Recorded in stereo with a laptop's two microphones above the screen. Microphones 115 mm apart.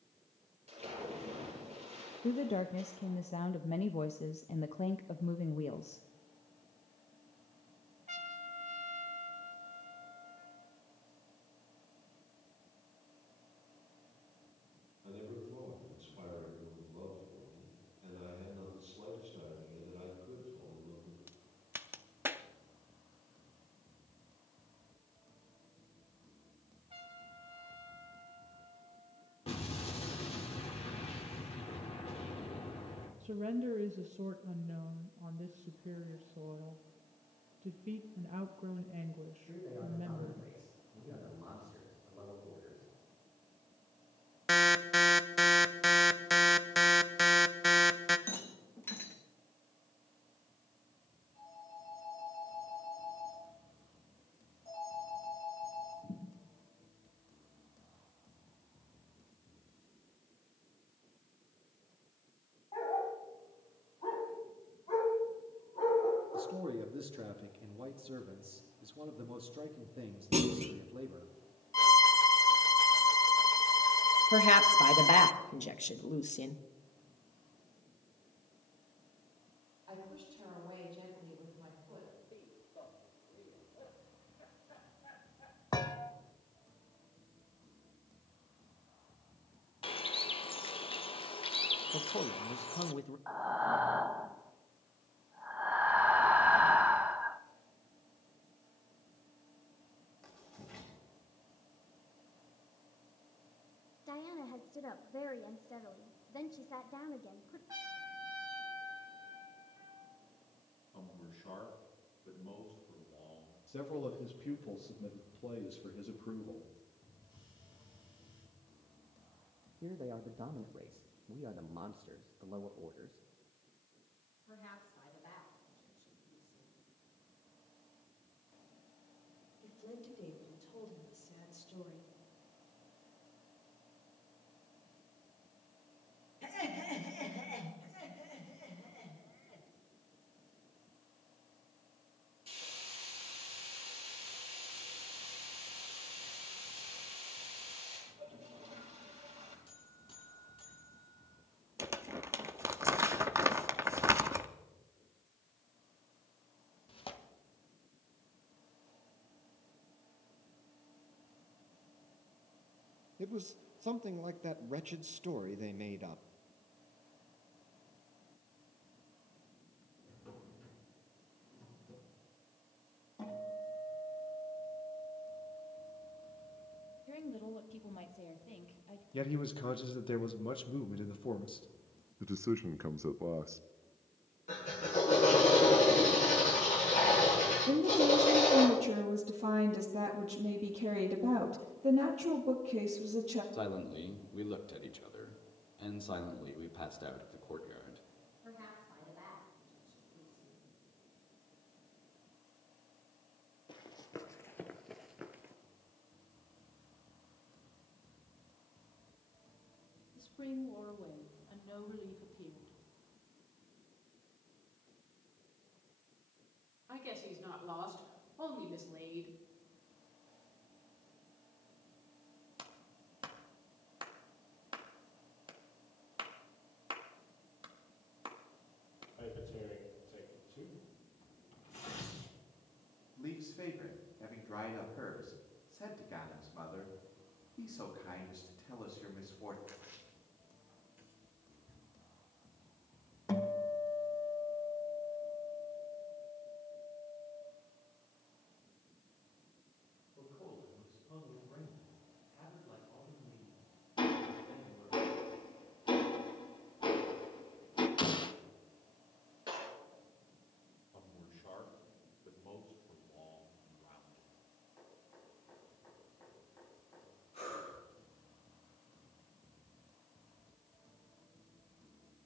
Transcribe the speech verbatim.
Through the darkness came the sound of many voices and the clank of moving wheels. I never thought of inspiring you with love for me, and I had not the slightest idea that I could fall in love with you. Surrender is a sort unknown on this superior soil. Defeat and outgrown anguish. Here they are, remembered. We are the monsters above the borders. The story of this traffic in white servants is one of the most striking things in the history of labor. Perhaps by the back, conjectured Lucian. I pushed her away gently with my foot. The column was hung with... Diana had stood up very unsteadily. Then she sat down again. Put... Some were sharp, but most were long. Several of his pupils submitted plays for his approval. Here they are, the dominant race. We are the monsters, the lower orders. Perhaps by the back, conjectured Lucian. He fled to David and told him the sad story. It was something like that wretched story they made up. Hearing little what people might say or think, I... Yet he was conscious that there was much movement in the forest. The decision comes at last. When the dainty furniture was defined as that which may be carried about, the natural bookcase was a chest. Silently, we looked at each other, and silently we passed out of the courtyard. Perhaps by the back, The spring wore away, and no relief appeared. I guess he's not lost, only mislaid. Papeteering taken too. Leif's favorite, having dried up hers, said to Ganem's mother, "Be so kind as to tell us your misfortune." The column was hung with raiment, tattered like autumn leaves. Then were... Some were sharp, but most were long and rounded.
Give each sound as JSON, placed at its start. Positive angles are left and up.
{"t": 0.7, "sound": "a splash", "side_deg": -65, "distance_m": 8.0}
{"t": 2.2, "sound": "a woman speaking", "side_deg": 65, "distance_m": 0.6}
{"t": 8.1, "sound": "a trumpet", "side_deg": -80, "distance_m": 1.1}
{"t": 15.0, "sound": "a man speaking", "side_deg": -75, "distance_m": 9.0}
{"t": 21.3, "sound": "a crack", "side_deg": -20, "distance_m": 0.6}
{"t": 26.9, "sound": "a trumpet", "side_deg": -55, "distance_m": 3.5}
{"t": 29.5, "sound": "an explosion", "side_deg": 55, "distance_m": 2.5}
{"t": 33.2, "sound": "a woman speaking", "side_deg": -75, "distance_m": 0.9}
{"t": 39.5, "sound": "a man speaking", "side_deg": -15, "distance_m": 5.0}
{"t": 44.5, "sound": "an alarm", "side_deg": 0, "distance_m": 0.8}
{"t": 48.3, "sound": "a rattle", "side_deg": 20, "distance_m": 1.7}
{"t": 51.4, "sound": "a phone ringing", "side_deg": 60, "distance_m": 8.0}
{"t": 56.0, "sound": "a thud", "side_deg": 70, "distance_m": 4.5}
{"t": 62.7, "sound": "a dog barking", "side_deg": 55, "distance_m": 3.5}
{"t": 66.3, "sound": "a man speaking", "side_deg": -50, "distance_m": 1.7}
{"t": 70.3, "sound": "a clunk", "side_deg": -65, "distance_m": 1.2}
{"t": 71.7, "sound": "a violin", "side_deg": 30, "distance_m": 0.6}
{"t": 74.3, "sound": "a woman speaking", "side_deg": 75, "distance_m": 1.0}
{"t": 79.9, "sound": "a woman speaking", "side_deg": -40, "distance_m": 8.5}
{"t": 82.2, "sound": "a man speaking", "side_deg": 50, "distance_m": 5.0}
{"t": 85.7, "sound": "a thud", "side_deg": 35, "distance_m": 0.9}
{"t": 89.8, "sound": "a bird", "side_deg": 50, "distance_m": 0.7}
{"t": 91.9, "sound": "a man speaking", "side_deg": 60, "distance_m": 0.7}
{"t": 93.3, "sound": "breathing", "side_deg": -15, "distance_m": 0.7}
{"t": 100.2, "sound": "writing", "side_deg": 5, "distance_m": 5.0}
{"t": 104.1, "sound": "a woman speaking", "side_deg": 30, "distance_m": 1.5}
{"t": 107.7, "sound": "a trumpet", "side_deg": -30, "distance_m": 8.0}
{"t": 110.9, "sound": "a man speaking", "side_deg": 60, "distance_m": 9.5}
{"t": 113.7, "sound": "a man speaking", "side_deg": 60, "distance_m": 1.8}
{"t": 117.1, "sound": "a hiss", "side_deg": 40, "distance_m": 4.5}
{"t": 119.8, "sound": "a man speaking", "side_deg": -50, "distance_m": 0.8}
{"t": 124.5, "sound": "a woman speaking", "side_deg": 80, "distance_m": 8.5}
{"t": 129.6, "sound": "a woman speaking", "side_deg": 70, "distance_m": 3.5}
{"t": 136.4, "sound": "laughter", "side_deg": 80, "distance_m": 3.5}
{"t": 137.8, "sound": "laughter", "side_deg": 60, "distance_m": 3.5}
{"t": 142.5, "sound": "frying", "side_deg": -55, "distance_m": 9.0}
{"t": 148.1, "sound": "a toilet flushing", "side_deg": -75, "distance_m": 4.5}
{"t": 149.7, "sound": "a buzzer", "side_deg": 50, "distance_m": 4.0}
{"t": 151.8, "sound": "crumpling", "side_deg": -25, "distance_m": 0.9}
{"t": 156.9, "sound": "tearing paper", "side_deg": 50, "distance_m": 1.2}
{"t": 163.2, "sound": "a man speaking", "side_deg": -75, "distance_m": 0.6}
{"t": 170.0, "sound": "a drawer", "side_deg": 5, "distance_m": 3.5}
{"t": 173.2, "sound": "a guitar", "side_deg": 40, "distance_m": 8.5}
{"t": 177.1, "sound": "a woman speaking", "side_deg": 65, "distance_m": 1.8}
{"t": 179.1, "sound": "a man speaking", "side_deg": 45, "distance_m": 0.8}
{"t": 182.2, "sound": "a man speaking", "side_deg": -25, "distance_m": 0.7}
{"t": 184.5, "sound": "a drill", "side_deg": 85, "distance_m": 5.5}
{"t": 187.7, "sound": "a woman speaking", "side_deg": -65, "distance_m": 1.8}
{"t": 193.5, "sound": "a man speaking", "side_deg": 45, "distance_m": 2.0}
{"t": 198.4, "sound": "a woman speaking", "side_deg": -20, "distance_m": 7.5}
{"t": 203.7, "sound": "running footsteps", "side_deg": 40, "distance_m": 1.3}
{"t": 210.2, "sound": "a woman speaking", "side_deg": 40, "distance_m": 1.5}
{"t": 216.9, "sound": "a woman speaking", "side_deg": -20, "distance_m": 3.5}
{"t": 222.6, "sound": "a clap", "side_deg": -45, "distance_m": 1.1}
{"t": 229.2, "sound": "tearing paper", "side_deg": 85, "distance_m": 8.5}
{"t": 233.2, "sound": "a man speaking", "side_deg": 30, "distance_m": 2.5}
{"t": 239.7, "sound": "a splash", "side_deg": -15, "distance_m": 2.0}
{"t": 243.3, "sound": "a guitar", "side_deg": 25, "distance_m": 2.0}
{"t": 250.2, "sound": "a man speaking", "side_deg": 40, "distance_m": 4.5}
{"t": 254.0, "sound": "ticking", "side_deg": 40, "distance_m": 1.3}
{"t": 258.0, "sound": "an explosion", "side_deg": 40, "distance_m": 0.7}
{"t": 259.5, "sound": "breaking glass", "side_deg": -40, "distance_m": 8.0}
{"t": 260.9, "sound": "a man speaking", "side_deg": 75, "distance_m": 4.5}
{"t": 264.8, "sound": "dripping", "side_deg": 25, "distance_m": 7.5}
{"t": 267.3, "sound": "breathing", "side_deg": 65, "distance_m": 7.5}